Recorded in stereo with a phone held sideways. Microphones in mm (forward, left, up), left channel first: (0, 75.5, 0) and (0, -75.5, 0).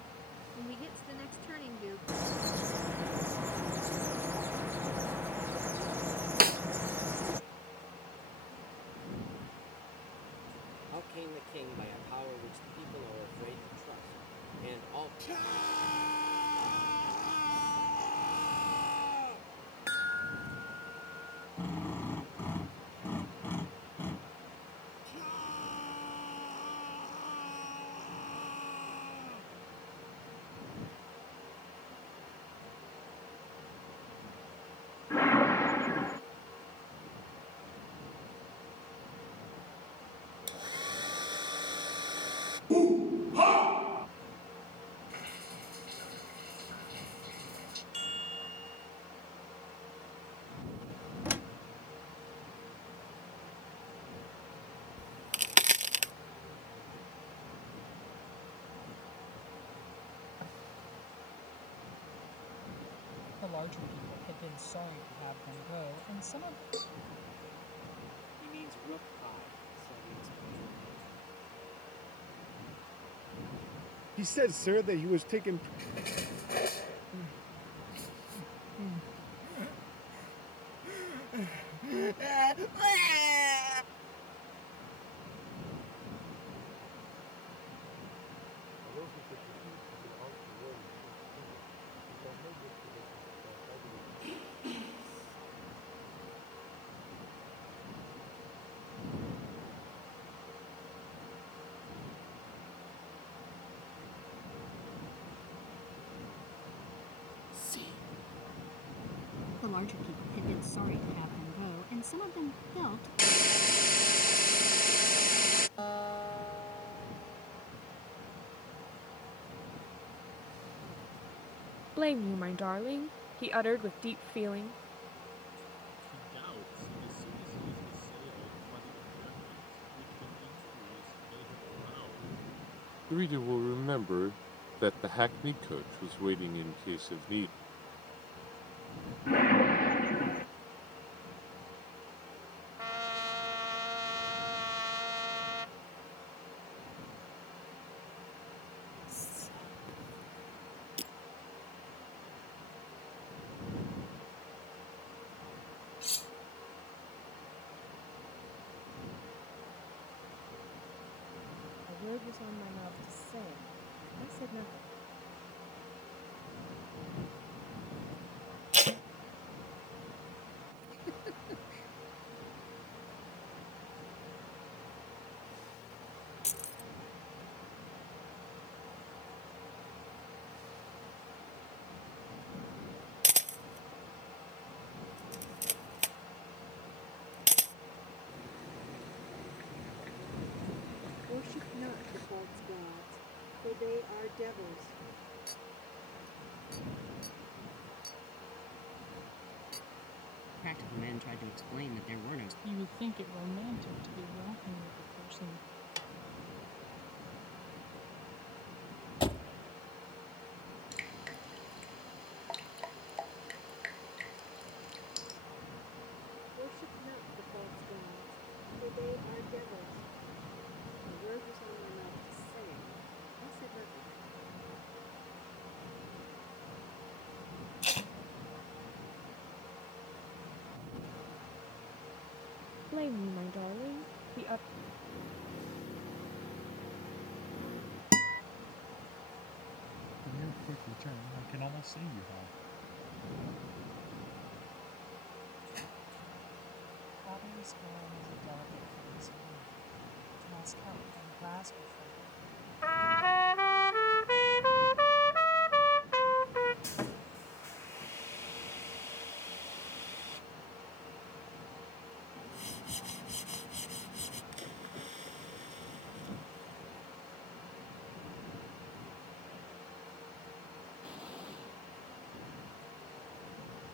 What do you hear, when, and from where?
0.6 s a woman speaking: 10° left (ahead or behind)
2.1 s a bird: 15° right (ahead or behind)
6.4 s a snare drum: 65° right (ahead or behind)
10.9 s a man speaking: 55° right (ahead or behind)
15.2 s a scream: 70° left (ahead or behind)
19.9 s a chime: 15° right (ahead or behind)
21.6 s a drill: 15° left (ahead or behind)
25.1 s a scream: 50° left (ahead or behind)
35.1 s a whoosh: 15° left (ahead or behind)
40.5 s a hair dryer: 30° right (ahead or behind)
42.7 s a shout: 40° right (ahead or behind)
45.1 s dripping: 80° right
47.9 s a chime: 50° right (ahead or behind)
51.2 s a door slam: 15° right (ahead or behind)
55.0 s a crack: 50° right (ahead or behind)
60.4 s knocking: 75° right (ahead or behind)
63.4 s a woman speaking: 45° left (ahead or behind)
66.7 s a cowbell: 60° right (ahead or behind)
68.4 s a man speaking: 50° left (ahead or behind)
74.2 s a man speaking: 60° right (ahead or behind)
75.8 s a splash: 80° left
77.1 s crying: 65° right (ahead or behind)
88.8 s a man speaking: 45° right (ahead or behind)
94.2 s throat clearing: 45° right (ahead or behind)
107.2 s whispering: 30° left (ahead or behind)
109.6 s a woman speaking: 45° left (ahead or behind)
113.2 s a hiss: 65° left (ahead or behind)
115.8 s a guitar: 30° left (ahead or behind)
122.0 s a woman speaking: 10° right (ahead or behind)
126.1 s a man speaking: 35° right (ahead or behind)
133.1 s a man speaking: 25° right (ahead or behind)
139.3 s a whoosh: 65° left (ahead or behind)
142.8 s a trumpet: 20° right (ahead or behind)
149.1 s whispering: 40° left (ahead or behind)
151.0 s breaking glass: 40° right (ahead or behind)
156.0 s cutlery clinking: 40° left (ahead or behind)
161.9 s a woman speaking: 40° right (ahead or behind)
168.7 s tape being pulled: 50° right (ahead or behind)
170.8 s a giggle: 65° left (ahead or behind)
176.4 s keys jangling: 45° left (ahead or behind)
183.2 s a camera shutter: 50° right (ahead or behind)
188.3 s boiling: centre (ahead or behind)
191.3 s a woman speaking: 70° right (ahead or behind)
195.5 s a clink: 75° right (ahead or behind)
200.6 s a man speaking: 65° left (ahead or behind)
202.6 s a woman speaking: 35° right (ahead or behind)
206.0 s a snare drum: 25° right (ahead or behind)
209.2 s a door slam: 30° left (ahead or behind)
210.9 s dripping: 5° right (ahead or behind)
216.6 s a woman speaking: 70° right (ahead or behind)
221.1 s a woman speaking: 85° left
227.8 s tape being pulled: 45° left (ahead or behind)
232.9 s a woman speaking: 45° right (ahead or behind)
234.7 s a drill: 45° left (ahead or behind)
238.1 s a guitar: 60° right (ahead or behind)
240.2 s a man speaking: 70° left (ahead or behind)
245.7 s a whoosh: 75° right (ahead or behind)
247.3 s a woman speaking: 20° right (ahead or behind)
252.8 s a trumpet: 20° left (ahead or behind)
256.8 s sawing: 15° left (ahead or behind)
262.4 s a whoosh: 50° left (ahead or behind)
264.5 s a splash: 50° right (ahead or behind)
271.0 s an explosion: 10° right (ahead or behind)